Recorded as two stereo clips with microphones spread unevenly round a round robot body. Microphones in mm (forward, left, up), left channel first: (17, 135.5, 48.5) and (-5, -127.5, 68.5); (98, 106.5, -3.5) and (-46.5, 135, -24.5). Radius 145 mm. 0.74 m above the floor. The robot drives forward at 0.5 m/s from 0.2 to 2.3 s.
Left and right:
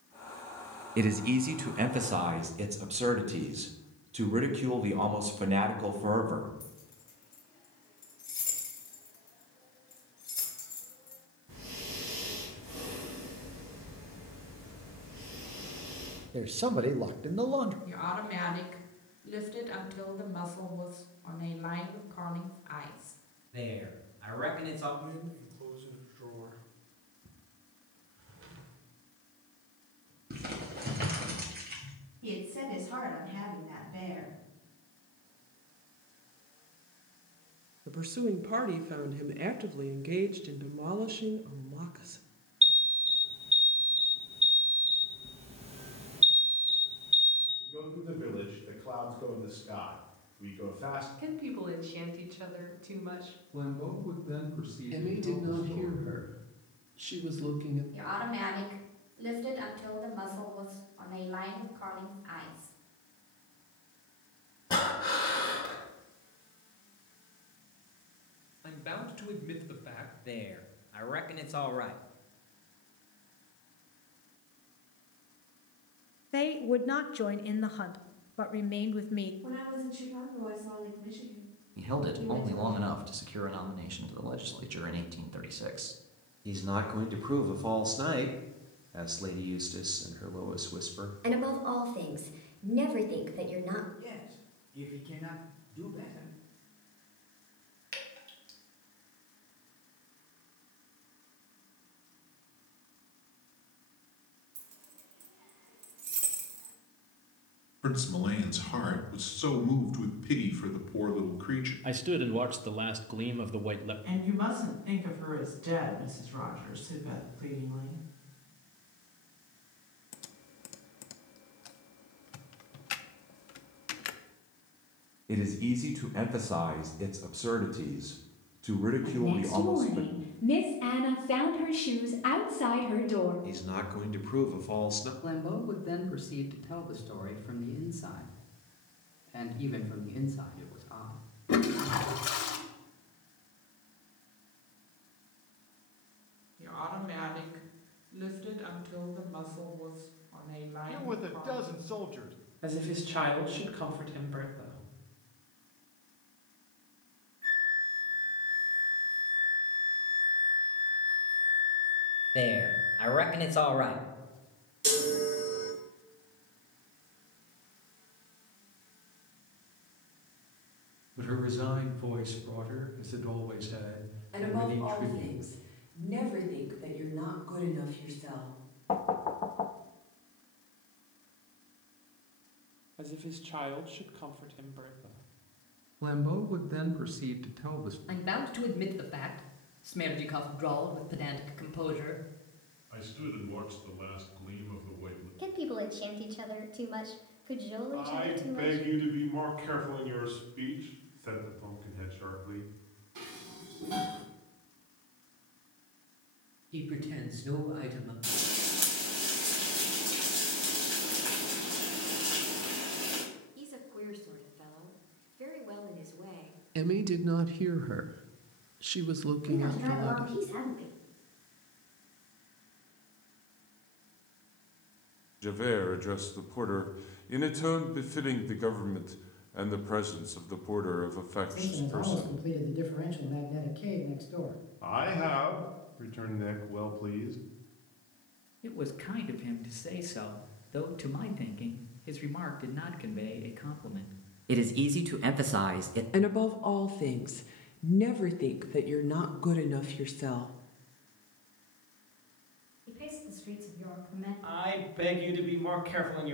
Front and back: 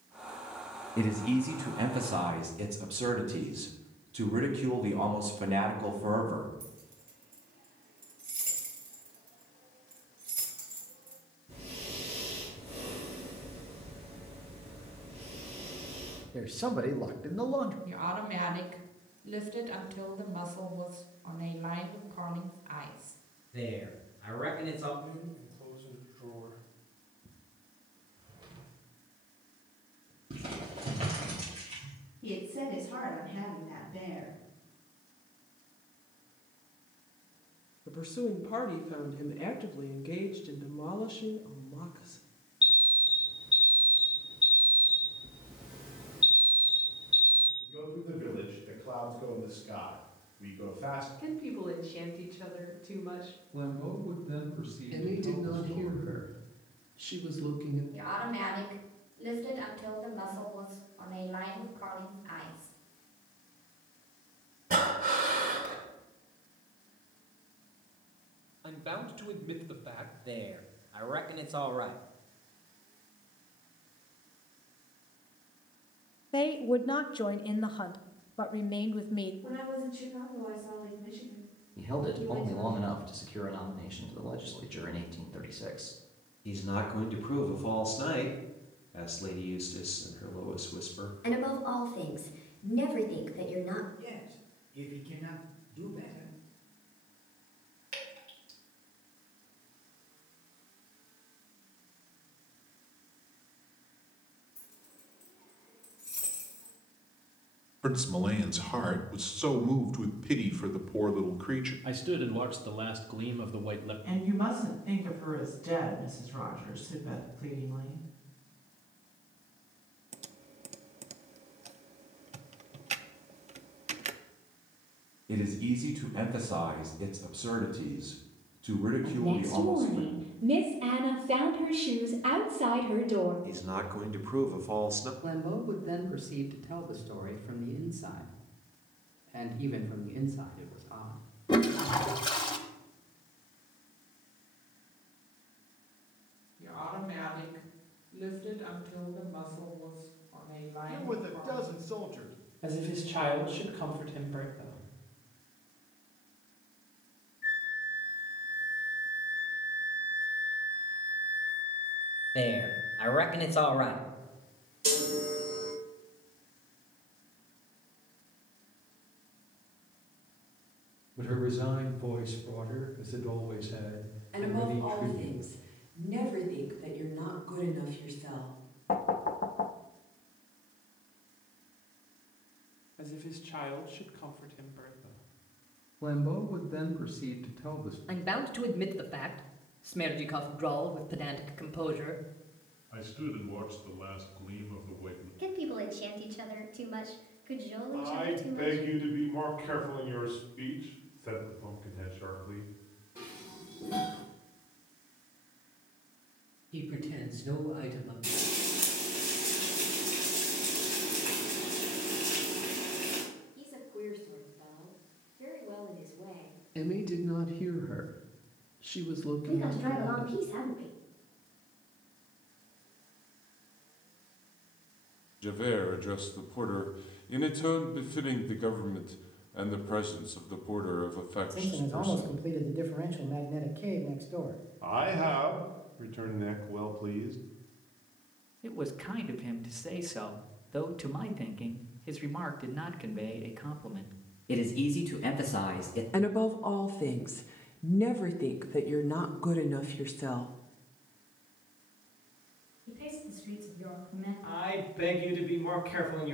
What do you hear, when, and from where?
1.0 s a man speaking: 90° right, 0.6 m; by 6.5 s 160° right, 0.9 m
6.6 s keys jangling: 160° left, 2.5 m
11.5 s breathing: 120° right, 3.5 m
16.3 s a man speaking: 130° right, 0.5 m
17.9 s a woman speaking: 145° left, 2 m
23.5 s a man speaking: 60° right, 2.5 m
25.0 s a drawer: 120° right, 0.6 m
30.3 s crumpling: 145° right, 1.5 m
32.2 s a woman speaking: 120° right, 4.5 m
37.9 s a woman speaking: 70° right, 0.6 m
42.6 s an alarm: 135° right, 1.1 m
47.6 s a man speaking: 165° right, 3 m
51.2 s a woman speaking: 100° right, 1.7 m
53.5 s a man speaking: 155° right, 2 m
54.9 s a woman speaking: 160° right, 1.5 m
57.9 s a woman speaking: 135° right, 4 m
64.7 s breathing: 160° left, 2 m
68.6 s a man speaking: 135° left, 1.5 m
70.2 s a man speaking: 125° left, 0.9 m
76.3 s a woman speaking: 50° left, 0.7 m
79.4 s a woman speaking: 110° right, 2.5 m
81.8 s a man speaking: 105° right, 1.0 m
86.5 s a man speaking: 25° right, 0.8 m
91.2 s a woman speaking: 40° right, 1.4 m
94.0 s a man speaking: 170° right, 2 m
97.9 s dripping: 150° right, 1.8 m
104.5 s keys jangling: 95° right, 1.2 m
107.8 s a man speaking: 90° left, 1.4 m
111.8 s a man speaking: 155° right, 0.6 m
114.0 s a woman speaking: 80° right, 4 m
120.1 s typing on a keyboard: 120° left, 0.5 m
125.3 s a man speaking: 175° right, 0.7 m
129.0 s a woman speaking: 145° left, 1.6 m
133.4 s a man speaking: 115° left, 1.1 m
135.2 s a man speaking: 150° left, 1.8 m
141.5 s a toilet flushing: 50° left, 1.1 m
146.6 s a woman speaking: 130° right, 1.5 m
150.9 s a man speaking: 175° left, 1.1 m
152.6 s a woman speaking: 140° right, 2.0 m
157.4 s a flute: 70° right, 1.8 m
162.3 s a man speaking: 30° left, 1.1 m
164.8 s a chime: 150° right, 2 m
171.2 s a man speaking: 115° right, 1.6 m
174.3 s a woman speaking: 175° right, 3.5 m
178.9 s knocking: 20° left, 0.5 m
183.0 s a woman speaking: 25° right, 0.8 m
186.0 s a man speaking: 100° right, 0.8 m
188.1 s a man speaking: 75° left, 1.2 m
192.9 s a man speaking: 70° right, 3 m
195.4 s a woman speaking: 170° right, 1.1 m
197.9 s a man speaking: 95° right, 2.5 m
203.2 s dishes clattering: 110° right, 1.6 m
206.7 s a man speaking: 145° right, 1.8 m
208.2 s frying: 145° right, 4 m
213.6 s a woman speaking: 130° right, 1.3 m
216.8 s a woman speaking: 100° right, 0.5 m
219.4 s a woman speaking: 100° right, 4 m
225.4 s a man speaking: 25° left, 0.7 m
231.5 s a man speaking: 100° left, 1.7 m
234.8 s a man speaking: 140° left, 1.1 m
238.6 s a man speaking: 95° left, 1.1 m
244.5 s a man speaking: 60° right, 0.5 m
246.1 s a woman speaking: 65° left, 0.6 m
252.9 s a woman speaking: 155° right, 3 m
254.4 s a man speaking: 45° right, 1.5 m